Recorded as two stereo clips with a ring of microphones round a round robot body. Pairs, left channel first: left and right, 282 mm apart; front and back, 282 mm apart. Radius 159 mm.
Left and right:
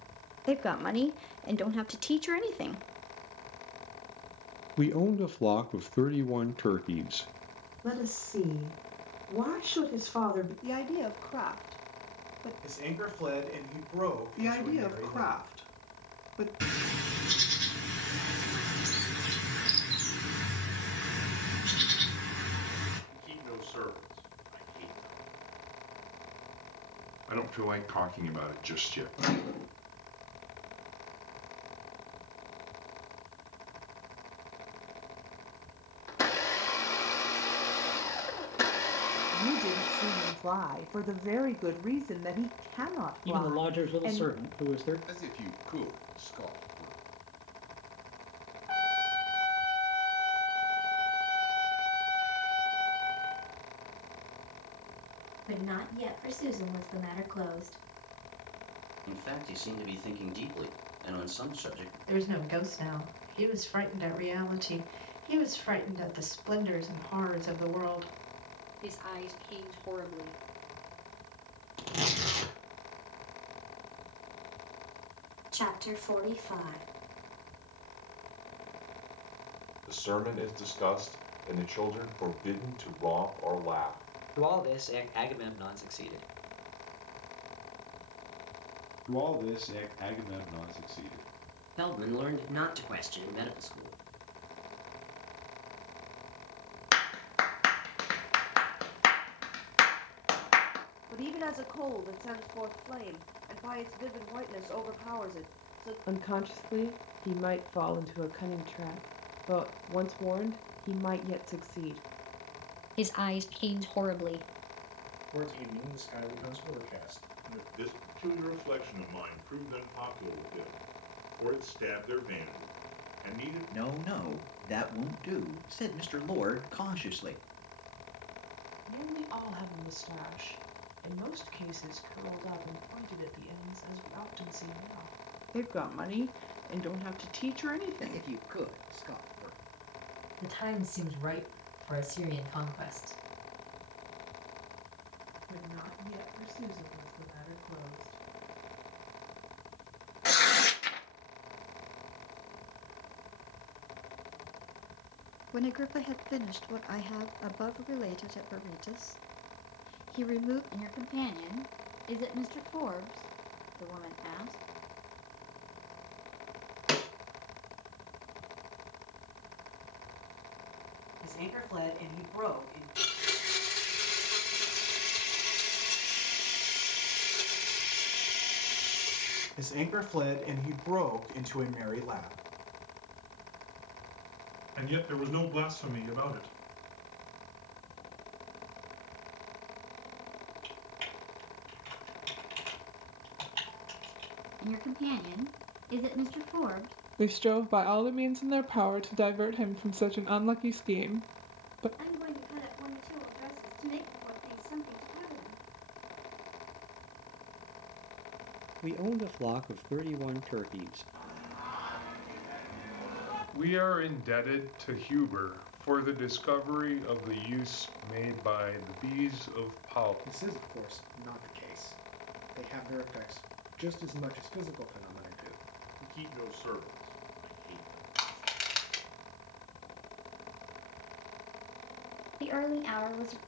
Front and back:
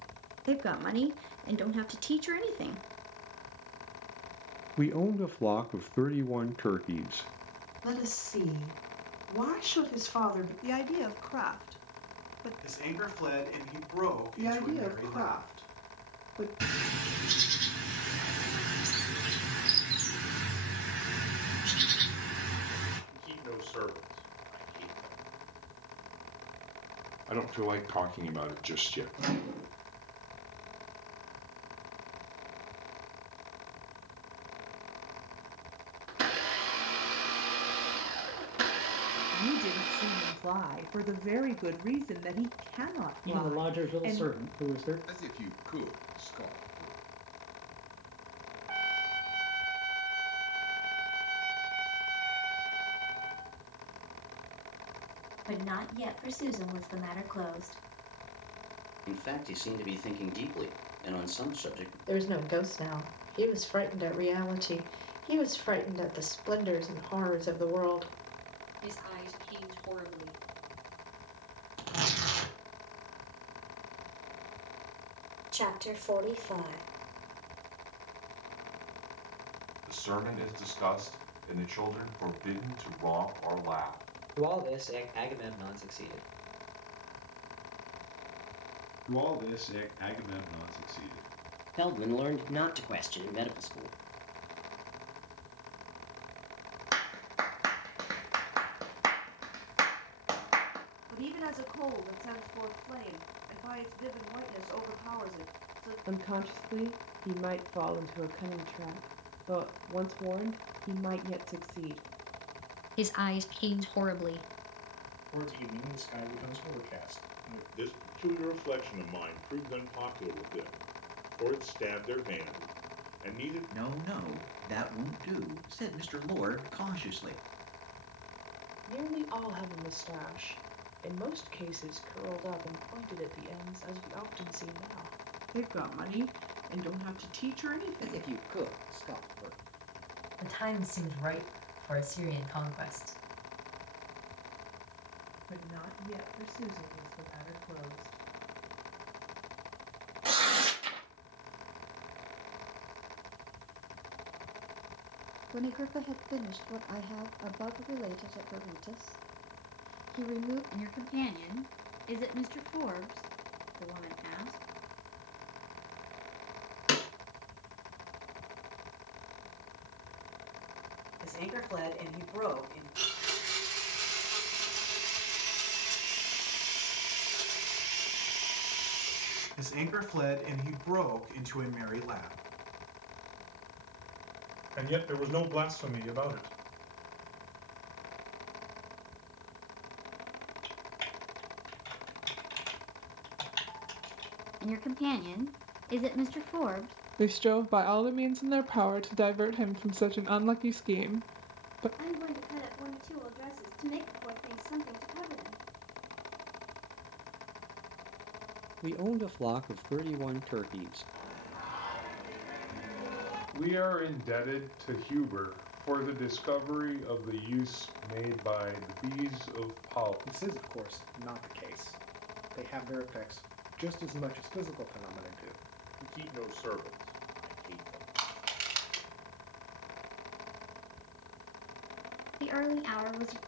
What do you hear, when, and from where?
0.5 s a woman speaking: straight behind, 0.9 m
4.8 s a man speaking: 70° left, 0.5 m
7.8 s a woman speaking: 5° right, 2.0 m
10.6 s a woman speaking: 20° left, 0.9 m
12.6 s a man speaking: 20° right, 2 m
14.4 s a woman speaking: 115° left, 1.5 m
16.6 s a bird: 140° right, 2.5 m
23.1 s a man speaking: 75° right, 4 m
27.3 s a man speaking: 110° right, 1.7 m
29.2 s a microwave: 130° left, 0.7 m
36.1 s a blender: 165° left, 1.0 m
39.3 s a woman speaking: 160° right, 0.8 m
43.2 s a man speaking: 115° left, 1.2 m
45.1 s a man speaking: 35° left, 1.4 m
48.7 s a trumpet: 165° right, 3 m
55.5 s a woman speaking: 70° right, 4 m
59.1 s a man speaking: 55° right, 2 m
62.1 s a woman speaking: 75° right, 2 m
68.8 s a woman speaking: 175° right, 1.6 m
71.8 s tearing paper: 155° right, 2 m
75.5 s a woman speaking: 115° right, 2.5 m
79.9 s a man speaking: 160° left, 2.5 m
84.4 s a man speaking: 115° left, 1.7 m
89.1 s a man speaking: 20° left, 1.4 m
91.8 s a man speaking: 60° right, 1.4 m
96.9 s a clap: 105° left, 0.8 m
101.1 s a woman speaking: 170° right, 1.2 m
106.1 s a woman speaking: 135° left, 0.7 m
113.0 s a woman speaking: 30° left, 0.7 m
115.3 s a man speaking: 65° right, 4 m
117.7 s a man speaking: 65° right, 2 m
123.7 s a man speaking: 140° left, 1.4 m
128.9 s a woman speaking: 95° right, 2 m
135.5 s a woman speaking: 175° left, 1.2 m
138.0 s a man speaking: 120° right, 1.1 m
140.4 s a woman speaking: 75° right, 4.5 m
145.5 s a woman speaking: 65° right, 3.5 m
150.2 s tearing paper: 120° left, 1.0 m
155.5 s a woman speaking: 110° left, 0.8 m
160.7 s a woman speaking: 25° left, 1.0 m
166.9 s a snare drum: straight ahead, 1.1 m
171.2 s a man speaking: 85° right, 3 m
172.9 s a blender: 145° left, 2 m
179.6 s a man speaking: 160° right, 2 m
184.8 s a man speaking: 100° right, 3 m
190.6 s typing on a keyboard: 75° right, 4.5 m
194.6 s a woman speaking: 90° right, 0.8 m
197.2 s a woman speaking: 135° right, 0.5 m
202.0 s a woman speaking: 75° right, 1.8 m
208.8 s a man speaking: 130° right, 0.5 m
211.1 s singing: 55° right, 3 m
213.5 s a man speaking: 75° left, 1.2 m
220.2 s a man speaking: 100° right, 1.3 m
226.0 s a man speaking: 80° right, 2.5 m
228.2 s crushing: straight behind, 2.5 m
232.4 s a woman speaking: 30° left, 1.3 m